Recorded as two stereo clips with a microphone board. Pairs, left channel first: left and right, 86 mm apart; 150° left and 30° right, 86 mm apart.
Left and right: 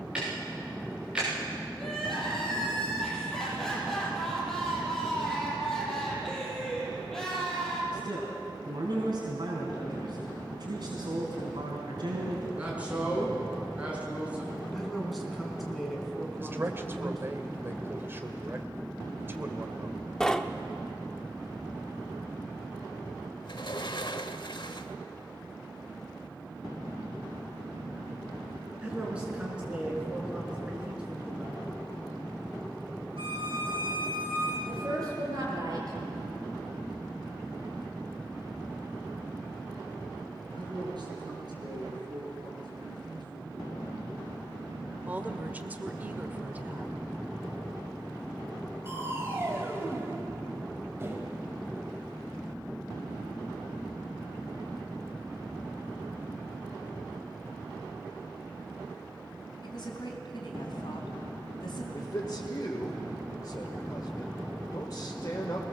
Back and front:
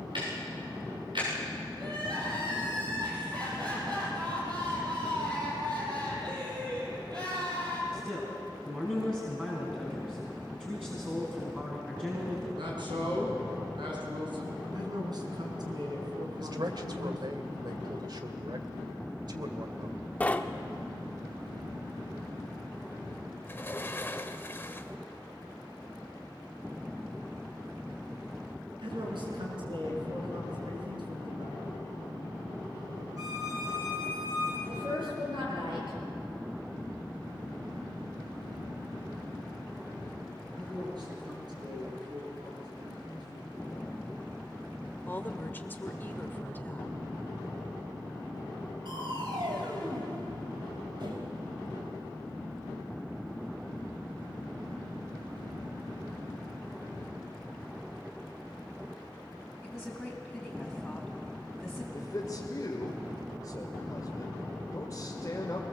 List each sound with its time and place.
0.1 s ticking: 10° right, 8 m
1.8 s crying: 5° left, 6.5 m
7.9 s a man speaking: 105° right, 4 m
12.6 s a man speaking: 15° right, 6 m
14.6 s a man speaking: straight ahead, 4.5 m
16.4 s a man speaking: 35° right, 1.9 m
20.2 s knocking: 155° left, 0.8 m
23.4 s a sliding door: 90° left, 0.9 m
28.7 s a man speaking: 15° right, 5.5 m
33.2 s a violin: 80° right, 8.5 m
34.7 s a woman speaking: 50° right, 8.5 m
40.4 s a man speaking: 60° right, 8 m
45.1 s a woman speaking: 155° right, 1.6 m
48.9 s crushing: 35° right, 3 m
59.6 s a woman speaking: 60° left, 3.5 m
61.9 s a man speaking: 115° left, 2.0 m